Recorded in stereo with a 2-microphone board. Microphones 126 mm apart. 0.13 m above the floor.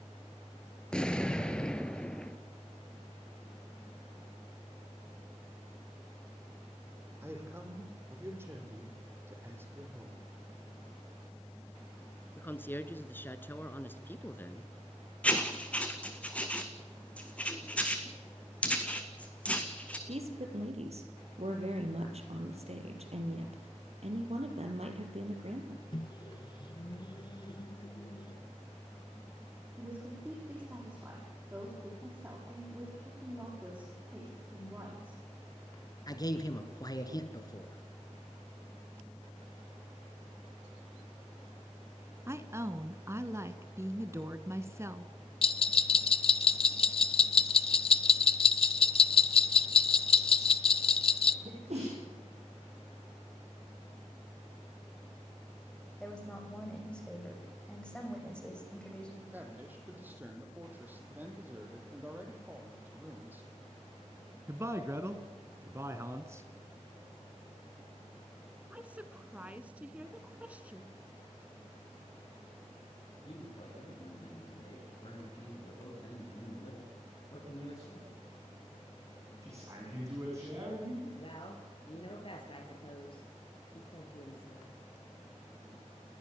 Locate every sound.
0.9 s an explosion: 5° left (ahead or behind), 1.1 m
7.2 s a man speaking: 20° right (ahead or behind), 4.5 m
12.4 s a woman speaking: 15° left (ahead or behind), 1.3 m
15.2 s writing: 10° left (ahead or behind), 1.8 m
20.1 s a woman speaking: 55° right (ahead or behind), 3.5 m
25.9 s a microwave: 40° left (ahead or behind), 1.1 m
29.8 s a woman speaking: 15° right (ahead or behind), 7.5 m
36.1 s a man speaking: 30° left (ahead or behind), 2 m
42.3 s a woman speaking: 20° right (ahead or behind), 1.1 m
45.4 s a bell: 50° left (ahead or behind), 0.6 m
51.5 s a sneeze: 60° right (ahead or behind), 7 m
56.0 s a woman speaking: 10° left (ahead or behind), 6 m
59.3 s a man speaking: 15° right (ahead or behind), 4 m
64.5 s a man speaking: 20° right (ahead or behind), 1.4 m
68.7 s a woman speaking: 10° right (ahead or behind), 1.2 m
73.1 s a man speaking: 25° left (ahead or behind), 8 m
79.4 s a man speaking: 25° right (ahead or behind), 9.5 m
81.2 s a woman speaking: 45° left (ahead or behind), 3 m